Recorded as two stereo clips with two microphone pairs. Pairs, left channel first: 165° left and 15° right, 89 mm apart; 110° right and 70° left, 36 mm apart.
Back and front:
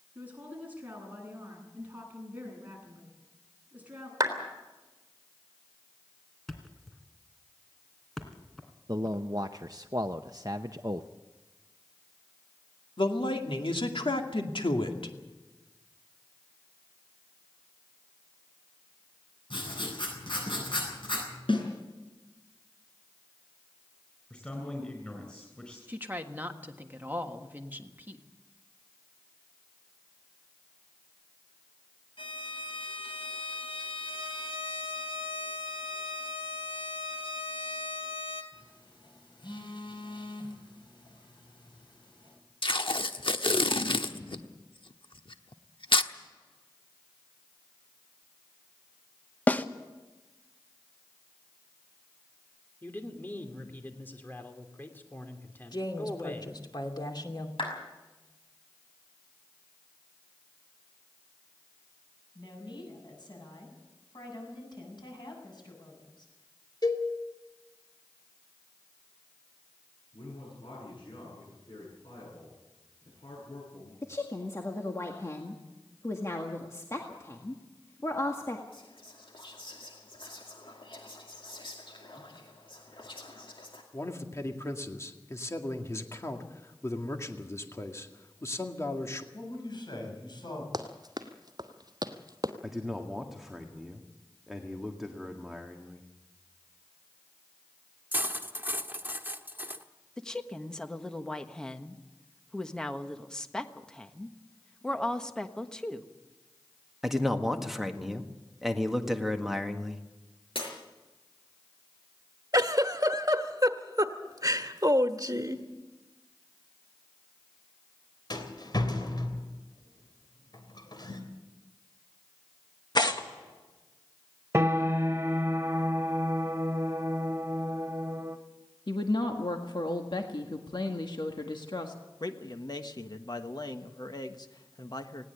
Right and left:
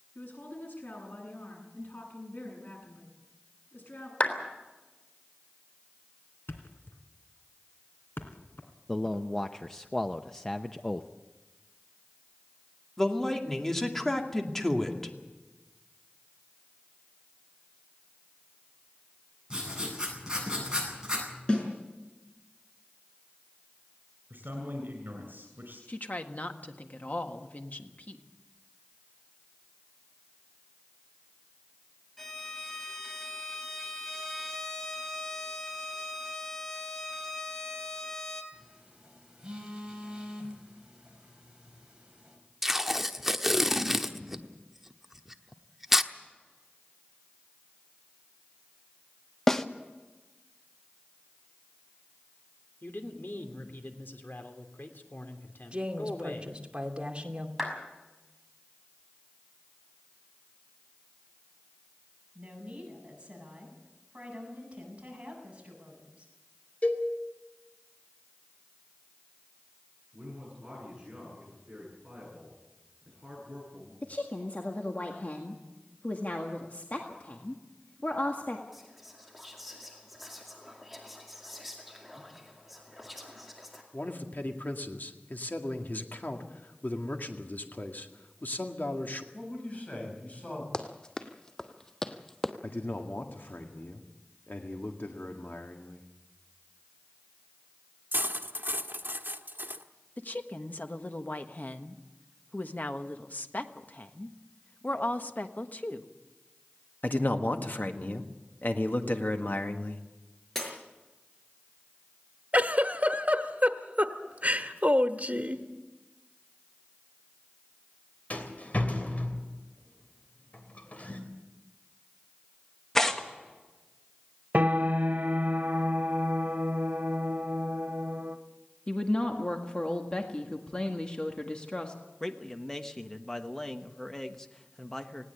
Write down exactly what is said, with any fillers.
He was holding Estrella by the arm and talking very rapidly. Estrella... The lone watcher swallowed a savage oath. The lightning is attracted to it. For stumbling ignorance, which... She tried not to think at all of Injun Pete. You didn't mean, repeated Missus Rattle with great scorn and contempt. Jane was purchased by a dashing young... No need of it, said I, for I don't intend to have Mister Williams. When one's body is young, it is very pliable, and hard work will... The chickens of the little white hen, who is now a little speckled hen, were all specked... One of the petty princes, in settling his account with a merchant of this place, was some dollars short. What would you say? You saw... I did not want to frighten you, and he looked at her admiringly. The chickens of the little white hen, who was now a little speckled hen, were all speckled too. I did not want to frighten you, and he looked at her admiringly. Oh, gee. He would not work for old Becky, who plainly showed her distrust. Greatly emaciated by the laying of her eggs and by her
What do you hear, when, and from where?
0.1 s a woman speaking: 85° right, 8.5 m
4.2 s a clap: 65° right, 3.5 m
6.5 s a thud: 110° right, 2.5 m
8.9 s a man speaking: 45° right, 0.7 m
13.0 s a man speaking: 170° left, 2.5 m
19.5 s writing: 140° left, 9.5 m
21.5 s a snare drum: 175° right, 6 m
24.3 s a man speaking: 85° left, 3.5 m
25.9 s a woman speaking: 85° right, 1.7 m
32.2 s a violin: 170° left, 3.5 m
38.5 s a phone buzzing: 135° left, 5.5 m
42.6 s tape being pulled: 150° left, 1.0 m
49.5 s a snare drum: 170° right, 0.8 m
52.8 s a man speaking: 130° right, 3 m
55.7 s a woman speaking: 130° left, 2.5 m
57.6 s a clap: 155° left, 6 m
62.4 s a woman speaking: 130° left, 8 m
66.8 s a cowbell: 160° right, 2.5 m
70.1 s a man speaking: 145° left, 9 m
74.0 s a woman speaking: 145° right, 1.9 m
78.7 s whispering: 155° left, 2.5 m
83.9 s a man speaking: 140° right, 2 m
89.3 s a man speaking: 165° right, 7 m
90.7 s running footsteps: 50° right, 2 m; by 92.5 s 35° right, 1.2 m
92.6 s a man speaking: 105° right, 1.7 m
98.1 s cutlery clinking: 55° left, 1.2 m
100.2 s a woman speaking: 120° right, 1.3 m
107.0 s a man speaking: 105° right, 1.8 m
110.5 s breaking glass: 165° left, 5.5 m
112.5 s a giggle: 30° left, 1.1 m
118.3 s a rattle: 160° right, 3 m
123.0 s tearing paper: 170° left, 1.4 m
124.5 s a piano: 40° left, 1.3 m
128.9 s a woman speaking: 175° right, 1.8 m
132.2 s a man speaking: 175° left, 1.4 m